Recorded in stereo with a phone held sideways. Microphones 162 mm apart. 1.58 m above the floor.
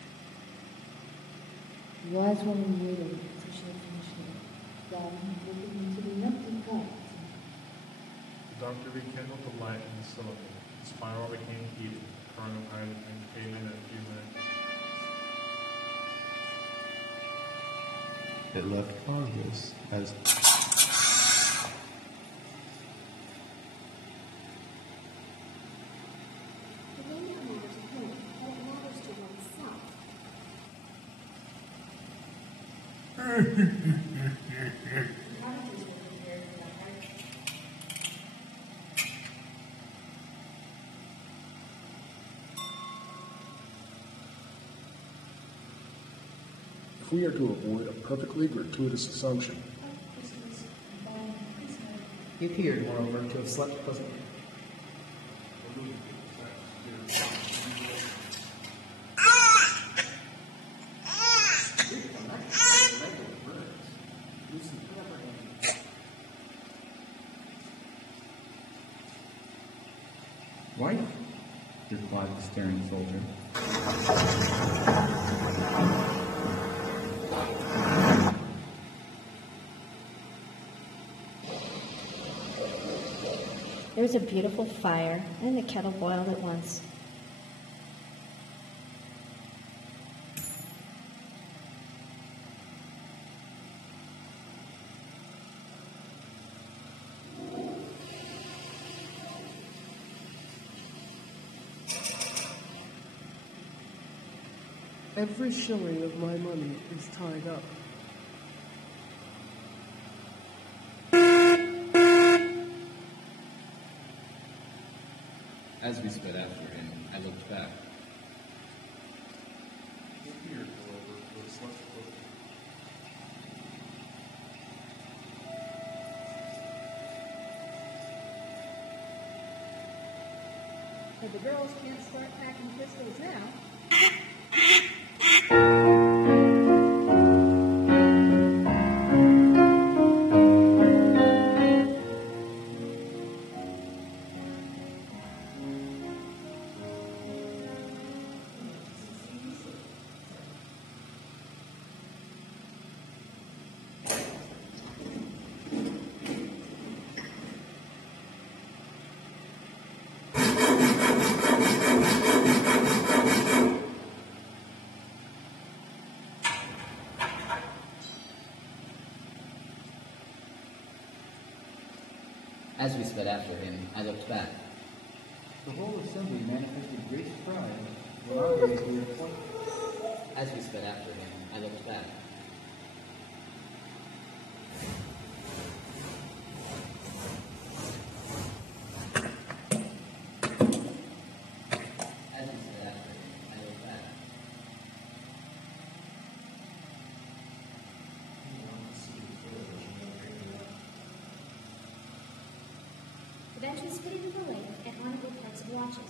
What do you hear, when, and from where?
2.0 s a woman speaking: 80° left, 1.6 m; by 7.4 s 85° left, 5.5 m
8.5 s a man speaking: 25° left (ahead or behind), 2 m
14.3 s a trumpet: 75° left (ahead or behind), 3.5 m
18.5 s a man speaking: 55° right (ahead or behind), 0.7 m
20.2 s a camera shutter: 30° left (ahead or behind), 1.6 m
27.0 s a woman speaking: 55° left (ahead or behind), 3 m
33.2 s laughter: 20° right (ahead or behind), 1.3 m
35.2 s a woman speaking: 75° left (ahead or behind), 6 m
37.0 s a camera shutter: 55° left (ahead or behind), 1.9 m
42.6 s a clink: 60° left (ahead or behind), 7 m
47.0 s a man speaking: 30° left (ahead or behind), 1.0 m
49.8 s a woman speaking: 75° left (ahead or behind), 6 m
52.4 s a man speaking: 65° left (ahead or behind), 1.3 m
55.6 s a man speaking: 60° left (ahead or behind), 2.5 m
57.1 s crumpling: 60° left (ahead or behind), 7.5 m
59.2 s a baby crying: 15° left (ahead or behind), 1.0 m
61.9 s a man speaking: 35° left (ahead or behind), 3 m
65.6 s tearing paper: 75° right (ahead or behind), 0.6 m
70.8 s a man speaking: 65° left (ahead or behind), 1.4 m
73.5 s a sliding door: 20° left (ahead or behind), 0.7 m
77.3 s knocking: 30° left (ahead or behind), 3 m
81.4 s boiling: 55° left (ahead or behind), 7 m
84.0 s a woman speaking: 40° left (ahead or behind), 0.7 m
90.4 s a dropped coin: 65° left (ahead or behind), 3 m
97.2 s a toilet flushing: 65° left (ahead or behind), 2.5 m
101.9 s a camera shutter: 65° left (ahead or behind), 7.5 m
105.2 s a woman speaking: 15° left (ahead or behind), 0.8 m
111.1 s an alarm: 15° left (ahead or behind), 0.6 m
115.8 s a man speaking: 80° left, 1.5 m
120.2 s a man speaking: centre (ahead or behind), 2 m
125.4 s a flute: 25° left (ahead or behind), 2 m
131.2 s a woman speaking: 65° left (ahead or behind), 0.8 m
133.9 s a scream: 35° right (ahead or behind), 0.6 m
135.5 s a piano: 55° left (ahead or behind), 1.4 m
141.9 s a piano: 45° left (ahead or behind), 6 m
148.5 s a woman speaking: 60° left (ahead or behind), 7 m
154.0 s chewing: 60° left (ahead or behind), 3 m
160.3 s sawing: centre (ahead or behind), 2.5 m
166.4 s scissors: 15° left (ahead or behind), 3.5 m
168.0 s a bell: 60° left (ahead or behind), 7.5 m
172.8 s a man speaking: 35° left (ahead or behind), 1.2 m
175.6 s a man speaking: 60° left (ahead or behind), 1.4 m
178.3 s laughter: 20° left (ahead or behind), 1.3 m
180.3 s a man speaking: 40° left (ahead or behind), 1.3 m
184.7 s footsteps: 65° left (ahead or behind), 6 m; by 189.1 s 30° left (ahead or behind), 4 m
189.2 s a thud: 5° right (ahead or behind), 1.5 m
192.3 s a man speaking: 70° left (ahead or behind), 7.5 m
198.4 s a man speaking: 80° left, 6 m
203.6 s a woman speaking: 70° left (ahead or behind), 2.5 m